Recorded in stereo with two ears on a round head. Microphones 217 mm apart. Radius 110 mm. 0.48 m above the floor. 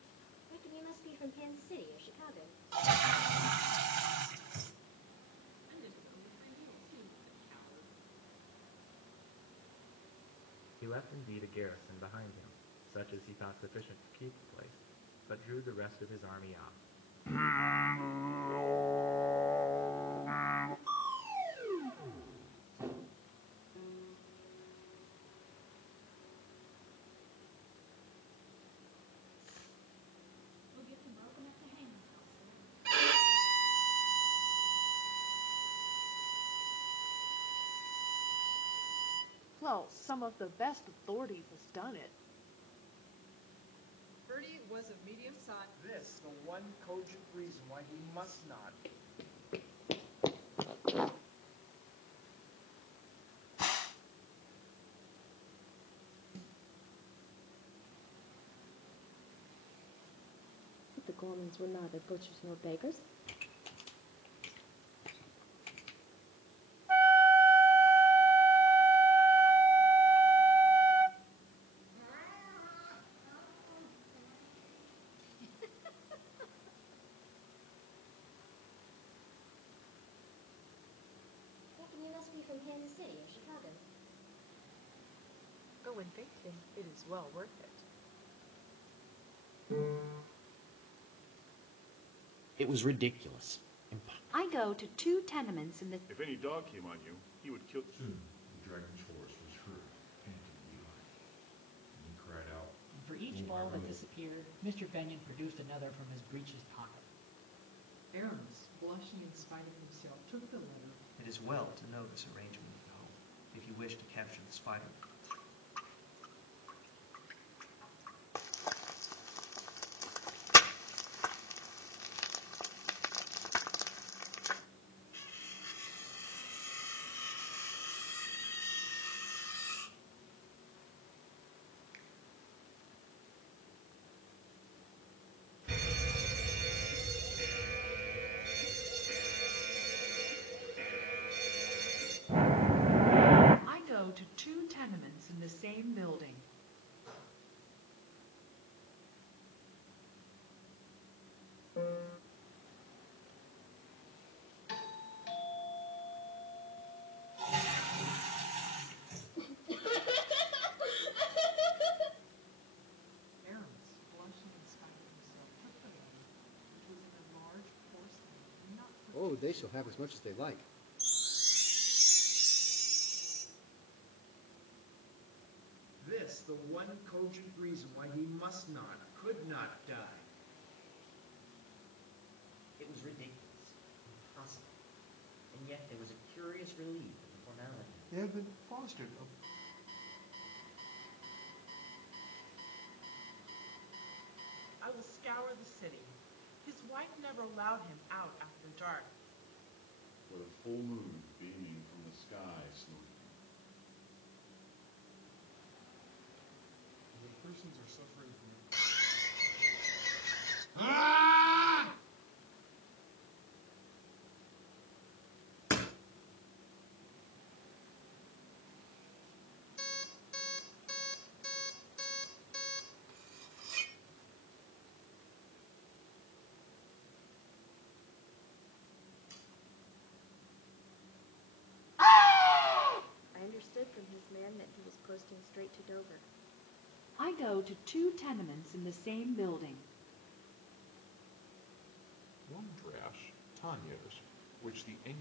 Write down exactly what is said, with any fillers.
Reckon you must be from Kansas City or Chicago. I lived in only three years, you coward. He left indeed a garrison behind him, such as he thought sufficient to keep the place, but drew the rest of his army off. Well, some of the best authorities has done it. Bertie was of medium size. This, the one cogent reason why he must not. But the Gormans were neither butchers nor bakers. From Kansas City or Chicago. But when baked in, it is well worth it. It was ridiculous. I go to two tenements in the... If any dog came on you, he would kill... Soon, the dragon's horse was heard, panting behind. And he cried out... And for each ball that disappeared, Mister Benyon produced another from his breeches pocket. Aramis, blushing in spite of himself, took the letter. It is well to know this arrangement at home, if you wish to capture the spider. To two tenements in the same building. Oh, they shall have as much as they like. This, the one cogent reason why he must not, could not die. It was ridiculous, impossible, and yet there was a curious relief in the formality. They had been fostered. I will scour the city. His wife never allowed him out after dark. With a full moon beaming from the sky, snorted. Persons are suffering from ah! I understood from his man that he was posting straight to Dover. I go to two tenements in the same building. One drash, Tanya's, which the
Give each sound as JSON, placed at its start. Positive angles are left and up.
{"t": 0.5, "sound": "a woman speaking", "side_deg": 35, "distance_m": 1.1}
{"t": 2.7, "sound": "a toilet flushing", "side_deg": -85, "distance_m": 1.1}
{"t": 5.7, "sound": "a woman speaking", "side_deg": -70, "distance_m": 7.0}
{"t": 10.8, "sound": "a man speaking", "side_deg": 60, "distance_m": 1.3}
{"t": 17.3, "sound": "singing", "side_deg": 10, "distance_m": 0.8}
{"t": 20.9, "sound": "crushing", "side_deg": -10, "distance_m": 0.9}
{"t": 23.8, "sound": "a piano", "side_deg": 15, "distance_m": 6.5}
{"t": 29.4, "sound": "a dropped coin", "side_deg": 40, "distance_m": 9.5}
{"t": 30.7, "sound": "a woman speaking", "side_deg": -25, "distance_m": 5.0}
{"t": 32.9, "sound": "a violin", "side_deg": -55, "distance_m": 1.7}
{"t": 39.6, "sound": "a woman speaking", "side_deg": 10, "distance_m": 0.8}
{"t": 44.3, "sound": "a woman speaking", "side_deg": -50, "distance_m": 2.5}
{"t": 45.8, "sound": "a woman speaking", "side_deg": -10, "distance_m": 3.5}
{"t": 48.9, "sound": "running footsteps", "side_deg": 45, "distance_m": 0.7}
{"t": 53.6, "sound": "a crack", "side_deg": 80, "distance_m": 1.0}
{"t": 56.4, "sound": "a snare drum", "side_deg": -25, "distance_m": 3.0}
{"t": 61.0, "sound": "a woman speaking", "side_deg": 20, "distance_m": 0.9}
{"t": 63.2, "sound": "a pop", "side_deg": 25, "distance_m": 1.2}
{"t": 66.9, "sound": "a flute", "side_deg": -10, "distance_m": 0.8}
{"t": 71.9, "sound": "crying", "side_deg": -45, "distance_m": 4.5}
{"t": 75.2, "sound": "a giggle", "side_deg": 40, "distance_m": 2.0}
{"t": 81.8, "sound": "a woman speaking", "side_deg": -15, "distance_m": 8.5}
{"t": 85.8, "sound": "a woman speaking", "side_deg": -10, "distance_m": 1.3}
{"t": 89.7, "sound": "a piano", "side_deg": -55, "distance_m": 9.5}
{"t": 92.6, "sound": "a man speaking", "side_deg": -30, "distance_m": 0.9}
{"t": 94.3, "sound": "a woman speaking", "side_deg": 5, "distance_m": 1.4}
{"t": 96.1, "sound": "a man speaking", "side_deg": 0, "distance_m": 1.7}
{"t": 97.9, "sound": "a man speaking", "side_deg": 10, "distance_m": 7.0}
{"t": 102.9, "sound": "a man speaking", "side_deg": -30, "distance_m": 3.0}
{"t": 108.1, "sound": "a woman speaking", "side_deg": -70, "distance_m": 7.5}
{"t": 111.2, "sound": "a man speaking", "side_deg": 75, "distance_m": 3.0}
{"t": 115.0, "sound": "a running tap", "side_deg": 5, "distance_m": 3.0}
{"t": 118.3, "sound": "frying", "side_deg": 10, "distance_m": 0.8}
{"t": 125.1, "sound": "cutlery clinking", "side_deg": 10, "distance_m": 1.4}
{"t": 131.9, "sound": "a finger snap", "side_deg": -50, "distance_m": 2.0}
{"t": 135.7, "sound": "an alarm", "side_deg": -40, "distance_m": 4.0}
{"t": 142.3, "sound": "breathing", "side_deg": -25, "distance_m": 0.7}
{"t": 143.7, "sound": "a woman speaking", "side_deg": -60, "distance_m": 3.0}
{"t": 147.1, "sound": "a gunshot", "side_deg": -5, "distance_m": 5.0}
{"t": 151.8, "sound": "a piano", "side_deg": 40, "distance_m": 0.6}
{"t": 154.7, "sound": "a doorbell", "side_deg": 50, "distance_m": 4.0}
{"t": 157.4, "sound": "a toilet flushing", "side_deg": -30, "distance_m": 4.0}
{"t": 159.4, "sound": "laughter", "side_deg": 25, "distance_m": 2.0}
{"t": 163.4, "sound": "a woman speaking", "side_deg": -70, "distance_m": 4.0}
{"t": 169.1, "sound": "a man speaking", "side_deg": 25, "distance_m": 1.1}
{"t": 171.0, "sound": "a chime", "side_deg": -25, "distance_m": 3.5}
{"t": 176.0, "sound": "a woman speaking", "side_deg": -80, "distance_m": 7.0}
{"t": 182.8, "sound": "a man speaking", "side_deg": 10, "distance_m": 7.5}
{"t": 188.1, "sound": "a man speaking", "side_deg": -15, "distance_m": 4.0}
{"t": 189.4, "sound": "an alarm clock", "side_deg": -25, "distance_m": 3.5}
{"t": 194.8, "sound": "a woman speaking", "side_deg": -50, "distance_m": 3.0}
{"t": 200.3, "sound": "a man speaking", "side_deg": 25, "distance_m": 7.5}
{"t": 207.1, "sound": "a man speaking", "side_deg": -45, "distance_m": 3.5}
{"t": 208.7, "sound": "a bird", "side_deg": 15, "distance_m": 0.6}
{"t": 210.8, "sound": "a scream", "side_deg": -75, "distance_m": 6.5}
{"t": 215.7, "sound": "a door slam", "side_deg": 10, "distance_m": 6.0}
{"t": 219.8, "sound": "an alarm clock", "side_deg": 5, "distance_m": 5.5}
{"t": 223.1, "sound": "cutlery clinking", "side_deg": -70, "distance_m": 1.2}
{"t": 229.3, "sound": "sawing", "side_deg": -10, "distance_m": 8.5}
{"t": 232.0, "sound": "a scream", "side_deg": 10, "distance_m": 1.4}
{"t": 233.3, "sound": "a woman speaking", "side_deg": 55, "distance_m": 1.3}
{"t": 237.2, "sound": "a woman speaking", "side_deg": 25, "distance_m": 1.4}
{"t": 242.5, "sound": "a man speaking", "side_deg": 30, "distance_m": 1.9}